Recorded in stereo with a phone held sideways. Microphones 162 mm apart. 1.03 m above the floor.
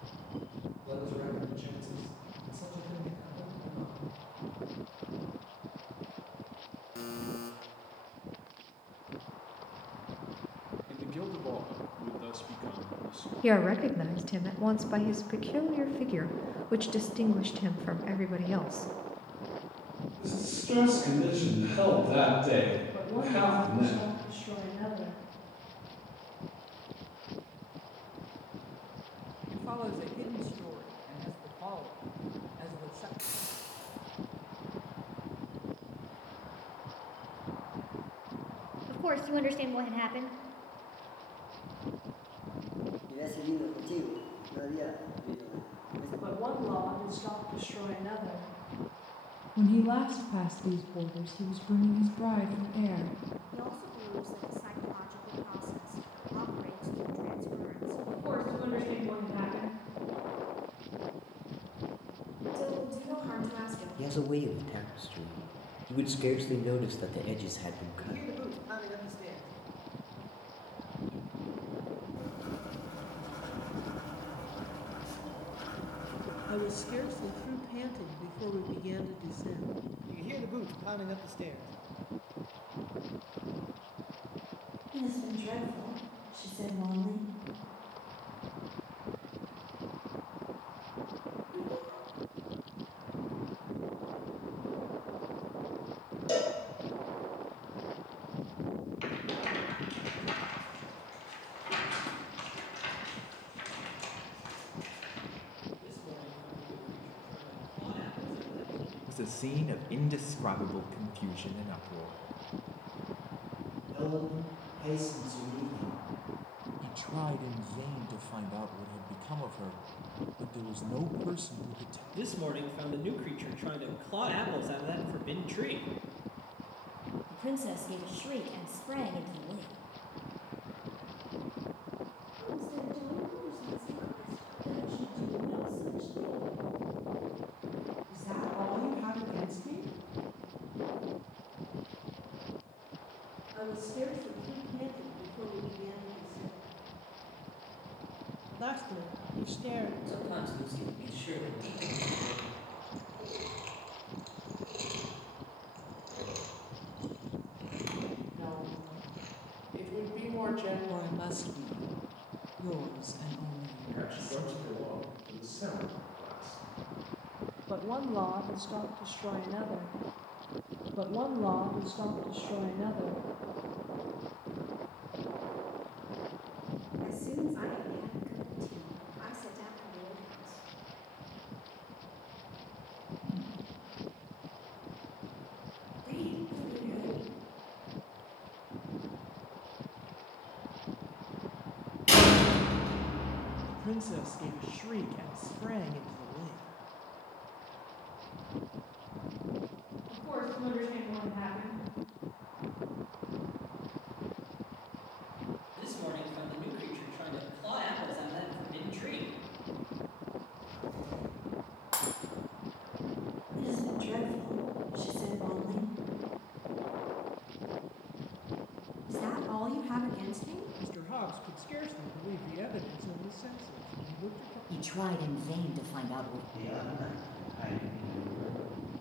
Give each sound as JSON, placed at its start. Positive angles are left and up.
{"t": 0.8, "sound": "a man speaking", "side_deg": -85, "distance_m": 5.0}
{"t": 7.0, "sound": "a buzzer", "side_deg": 70, "distance_m": 0.8}
{"t": 10.9, "sound": "a man speaking", "side_deg": -5, "distance_m": 1.0}
{"t": 13.4, "sound": "a woman speaking", "side_deg": 5, "distance_m": 0.6}
{"t": 20.2, "sound": "a man speaking", "side_deg": -75, "distance_m": 2.5}
{"t": 22.9, "sound": "a woman speaking", "side_deg": 50, "distance_m": 1.4}
{"t": 29.5, "sound": "a woman speaking", "side_deg": -15, "distance_m": 1.0}
{"t": 33.2, "sound": "a hiss", "side_deg": 70, "distance_m": 2.0}
{"t": 38.9, "sound": "a woman speaking", "side_deg": -55, "distance_m": 0.5}
{"t": 43.1, "sound": "a man speaking", "side_deg": 30, "distance_m": 1.1}
{"t": 46.2, "sound": "a woman speaking", "side_deg": 15, "distance_m": 3.0}
{"t": 49.6, "sound": "a woman speaking", "side_deg": 30, "distance_m": 0.5}
{"t": 53.5, "sound": "a woman speaking", "side_deg": -65, "distance_m": 0.9}
{"t": 58.1, "sound": "a woman speaking", "side_deg": -30, "distance_m": 3.5}
{"t": 62.5, "sound": "a woman speaking", "side_deg": -20, "distance_m": 4.0}
{"t": 64.0, "sound": "a man speaking", "side_deg": 35, "distance_m": 0.7}
{"t": 68.0, "sound": "a man speaking", "side_deg": -15, "distance_m": 1.6}
{"t": 72.2, "sound": "writing", "side_deg": 25, "distance_m": 0.9}
{"t": 76.5, "sound": "a woman speaking", "side_deg": 70, "distance_m": 0.7}
{"t": 80.1, "sound": "a man speaking", "side_deg": -50, "distance_m": 0.5}
{"t": 84.9, "sound": "a woman speaking", "side_deg": -25, "distance_m": 3.0}
{"t": 91.5, "sound": "laughter", "side_deg": -70, "distance_m": 1.4}
{"t": 96.3, "sound": "a cowbell", "side_deg": 30, "distance_m": 2.0}
{"t": 99.0, "sound": "a rattle", "side_deg": 45, "distance_m": 1.9}
{"t": 105.8, "sound": "a man speaking", "side_deg": 45, "distance_m": 3.5}
{"t": 109.1, "sound": "a man speaking", "side_deg": 45, "distance_m": 0.7}
{"t": 113.9, "sound": "a man speaking", "side_deg": -45, "distance_m": 3.5}
{"t": 116.8, "sound": "a man speaking", "side_deg": -30, "distance_m": 0.5}
{"t": 122.2, "sound": "a man speaking", "side_deg": -50, "distance_m": 1.0}
{"t": 127.3, "sound": "a woman speaking", "side_deg": -45, "distance_m": 0.9}
{"t": 132.4, "sound": "a woman speaking", "side_deg": -55, "distance_m": 1.9}
{"t": 138.1, "sound": "a woman speaking", "side_deg": -60, "distance_m": 1.8}
{"t": 143.5, "sound": "a woman speaking", "side_deg": -25, "distance_m": 1.8}
{"t": 148.6, "sound": "a woman speaking", "side_deg": -35, "distance_m": 0.8}
{"t": 150.1, "sound": "a man speaking", "side_deg": 75, "distance_m": 3.0}
{"t": 151.6, "sound": "chewing", "side_deg": -65, "distance_m": 1.0}
{"t": 158.3, "sound": "a woman speaking", "side_deg": -40, "distance_m": 2.0}
{"t": 160.9, "sound": "a woman speaking", "side_deg": 35, "distance_m": 0.8}
{"t": 163.9, "sound": "a man speaking", "side_deg": -50, "distance_m": 4.0}
{"t": 167.7, "sound": "a woman speaking", "side_deg": -25, "distance_m": 0.7}
{"t": 171.0, "sound": "a woman speaking", "side_deg": -35, "distance_m": 0.6}
{"t": 177.0, "sound": "a woman speaking", "side_deg": -20, "distance_m": 2.5}
{"t": 183.2, "sound": "a thud", "side_deg": -40, "distance_m": 1.0}
{"t": 186.1, "sound": "a woman speaking", "side_deg": 80, "distance_m": 3.5}
{"t": 192.1, "sound": "a door slam", "side_deg": 50, "distance_m": 5.0}
{"t": 193.7, "sound": "a woman speaking", "side_deg": 5, "distance_m": 0.5}
{"t": 200.1, "sound": "a woman speaking", "side_deg": 35, "distance_m": 5.5}
{"t": 205.8, "sound": "a man speaking", "side_deg": -75, "distance_m": 3.0}
{"t": 210.6, "sound": "a cupboard door", "side_deg": 25, "distance_m": 2.5}
{"t": 211.9, "sound": "breaking glass", "side_deg": -20, "distance_m": 1.6}
{"t": 213.6, "sound": "a woman speaking", "side_deg": -15, "distance_m": 3.0}
{"t": 219.1, "sound": "a woman speaking", "side_deg": 0, "distance_m": 1.6}
{"t": 220.8, "sound": "a woman speaking", "side_deg": 55, "distance_m": 0.6}
{"t": 224.7, "sound": "a man speaking", "side_deg": 25, "distance_m": 0.9}
{"t": 226.5, "sound": "a man speaking", "side_deg": 50, "distance_m": 3.0}